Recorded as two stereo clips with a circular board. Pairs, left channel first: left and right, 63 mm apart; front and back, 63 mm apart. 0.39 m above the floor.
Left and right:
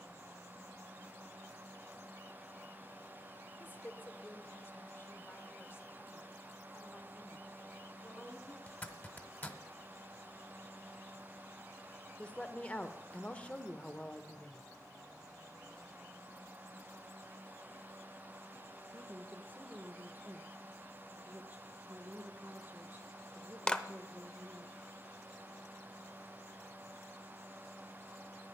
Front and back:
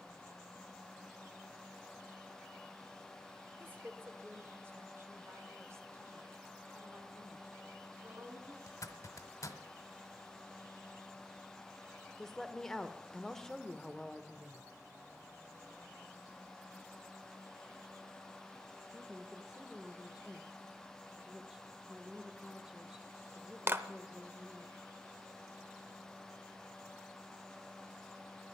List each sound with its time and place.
3.6 s a woman speaking: 135° left, 1.0 m; by 8.6 s 140° left, 3.5 m
8.7 s a zipper: 30° left, 1.2 m
12.2 s a woman speaking: 70° left, 0.8 m
18.9 s a woman speaking: 110° right, 1.0 m
23.7 s a clap: 160° left, 0.7 m